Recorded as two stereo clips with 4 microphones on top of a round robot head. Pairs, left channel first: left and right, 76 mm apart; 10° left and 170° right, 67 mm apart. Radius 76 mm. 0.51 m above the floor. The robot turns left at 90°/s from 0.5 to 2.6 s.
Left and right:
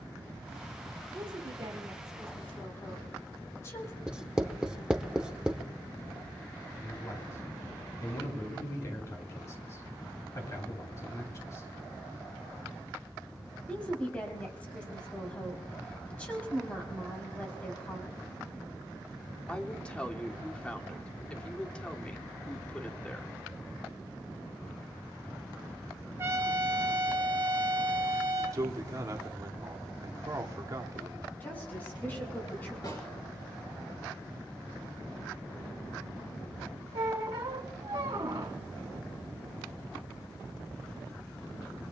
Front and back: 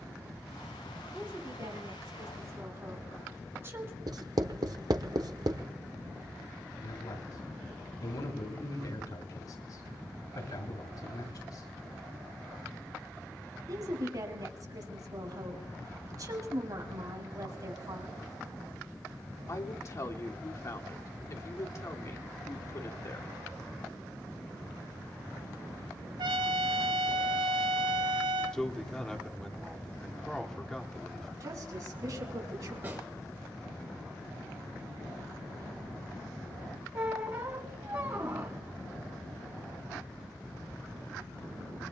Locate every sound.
1.1 s a woman speaking: 85° right, 4 m; by 4.0 s 140° left, 4 m
4.1 s writing: 170° right, 0.9 m
6.8 s a man speaking: 40° left, 8 m
13.7 s a woman speaking: 165° left, 5.5 m
19.5 s a woman speaking: 20° left, 1.7 m
26.2 s a trumpet: 150° right, 0.8 m
28.5 s a man speaking: 65° right, 1.8 m
31.4 s a woman speaking: 160° left, 5.5 m
32.8 s a snare drum: 130° left, 9.5 m
36.9 s a squeak: 115° right, 2.5 m